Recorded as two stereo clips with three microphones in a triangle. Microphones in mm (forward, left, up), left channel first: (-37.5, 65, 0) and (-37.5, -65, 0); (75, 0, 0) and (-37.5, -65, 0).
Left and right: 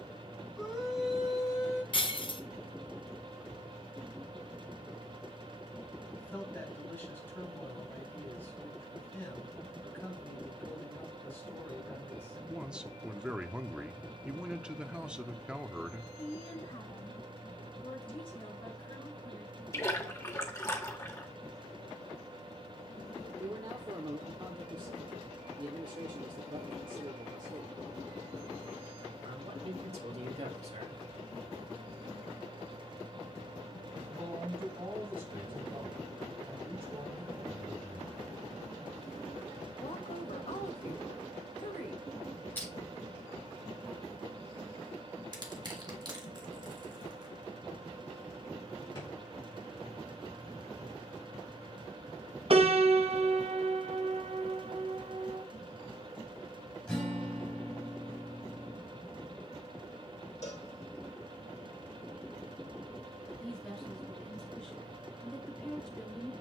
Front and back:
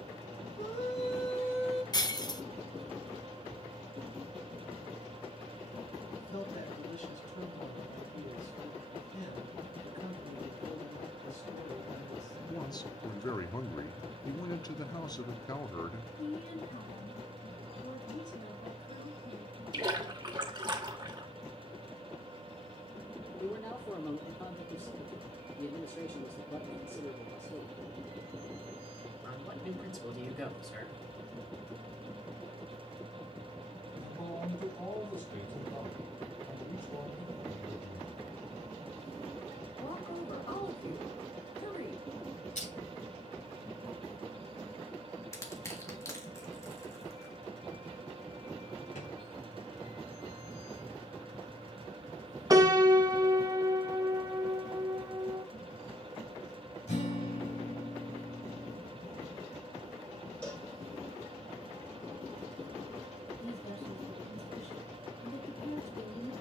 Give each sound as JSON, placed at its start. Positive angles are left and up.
{"t": 0.6, "sound": "a scream", "azimuth_deg": 0, "distance_m": 4.0}
{"t": 1.9, "sound": "breaking glass", "azimuth_deg": 70, "distance_m": 0.5}
{"t": 6.1, "sound": "a man speaking", "azimuth_deg": 15, "distance_m": 4.0}
{"t": 12.5, "sound": "a man speaking", "azimuth_deg": -10, "distance_m": 0.5}
{"t": 16.2, "sound": "a woman speaking", "azimuth_deg": 45, "distance_m": 4.5}
{"t": 19.7, "sound": "a splash", "azimuth_deg": 155, "distance_m": 1.4}
{"t": 23.4, "sound": "a man speaking", "azimuth_deg": -40, "distance_m": 0.9}
{"t": 29.2, "sound": "a man speaking", "azimuth_deg": -60, "distance_m": 2.5}
{"t": 33.9, "sound": "a man speaking", "azimuth_deg": -35, "distance_m": 4.0}
{"t": 39.8, "sound": "a woman speaking", "azimuth_deg": 70, "distance_m": 2.0}
{"t": 42.5, "sound": "crushing", "azimuth_deg": 15, "distance_m": 4.5}
{"t": 45.3, "sound": "crushing", "azimuth_deg": -35, "distance_m": 1.5}
{"t": 49.0, "sound": "a drawer", "azimuth_deg": 35, "distance_m": 3.5}
{"t": 52.5, "sound": "a piano", "azimuth_deg": -100, "distance_m": 0.8}
{"t": 56.9, "sound": "a guitar", "azimuth_deg": 5, "distance_m": 3.5}
{"t": 60.4, "sound": "a cowbell", "azimuth_deg": 110, "distance_m": 2.0}
{"t": 63.3, "sound": "a woman speaking", "azimuth_deg": 5, "distance_m": 4.0}